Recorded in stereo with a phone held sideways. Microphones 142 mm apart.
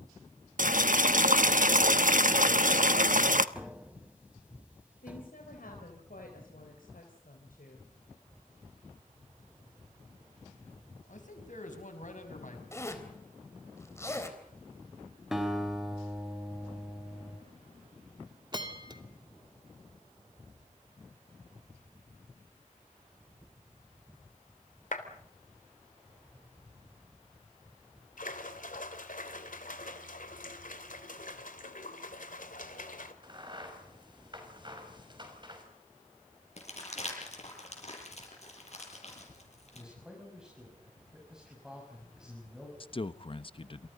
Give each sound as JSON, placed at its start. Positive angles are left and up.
{"t": 0.6, "sound": "boiling", "side_deg": -70, "distance_m": 1.0}
{"t": 3.5, "sound": "tapping", "side_deg": -10, "distance_m": 1.3}
{"t": 5.0, "sound": "a woman speaking", "side_deg": 80, "distance_m": 4.0}
{"t": 11.1, "sound": "a man speaking", "side_deg": 65, "distance_m": 5.5}
{"t": 12.7, "sound": "a zipper", "side_deg": 20, "distance_m": 4.0}
{"t": 15.3, "sound": "a guitar", "side_deg": -5, "distance_m": 4.5}
{"t": 18.5, "sound": "a bell", "side_deg": -30, "distance_m": 2.5}
{"t": 24.9, "sound": "a clap", "side_deg": 65, "distance_m": 3.0}
{"t": 28.2, "sound": "a splash", "side_deg": 70, "distance_m": 2.5}
{"t": 33.2, "sound": "a crack", "side_deg": -35, "distance_m": 6.0}
{"t": 36.6, "sound": "crumpling", "side_deg": 50, "distance_m": 8.0}
{"t": 39.8, "sound": "a man speaking", "side_deg": -5, "distance_m": 6.5}
{"t": 42.8, "sound": "a man speaking", "side_deg": 40, "distance_m": 1.0}